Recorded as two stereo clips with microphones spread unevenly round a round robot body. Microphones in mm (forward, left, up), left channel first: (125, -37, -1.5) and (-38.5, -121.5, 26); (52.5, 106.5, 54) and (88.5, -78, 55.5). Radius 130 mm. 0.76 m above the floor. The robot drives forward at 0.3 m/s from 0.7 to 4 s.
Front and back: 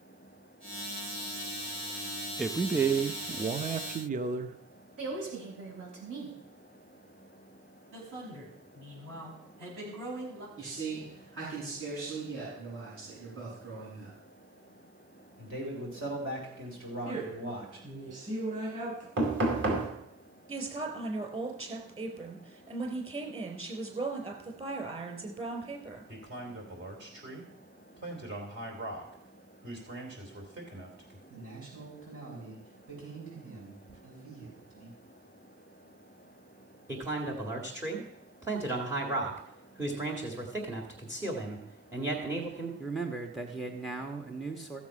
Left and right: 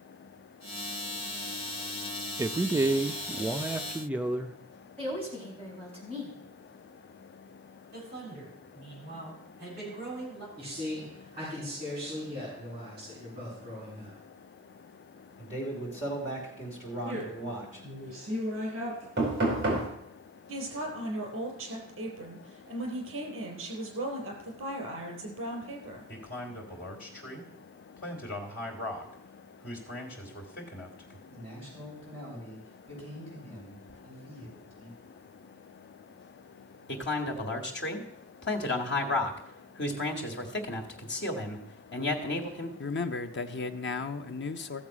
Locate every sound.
2.4 s a man speaking: 35° right, 0.6 m; by 4.6 s 160° right, 0.7 m
5.0 s a woman speaking: 175° right, 4.5 m
7.9 s a man speaking: 145° right, 7 m
10.6 s a man speaking: 150° right, 7.5 m
15.4 s a man speaking: 165° left, 4 m
17.1 s a woman speaking: 105° right, 7 m
19.2 s knocking: 130° right, 4.5 m
20.5 s a woman speaking: 95° right, 4 m
26.1 s a man speaking: 150° left, 3 m
31.3 s a man speaking: 175° right, 6.5 m
33.9 s a squeak: 160° right, 2 m
36.9 s a man speaking: 125° left, 1.9 m
42.8 s a man speaking: 115° left, 0.9 m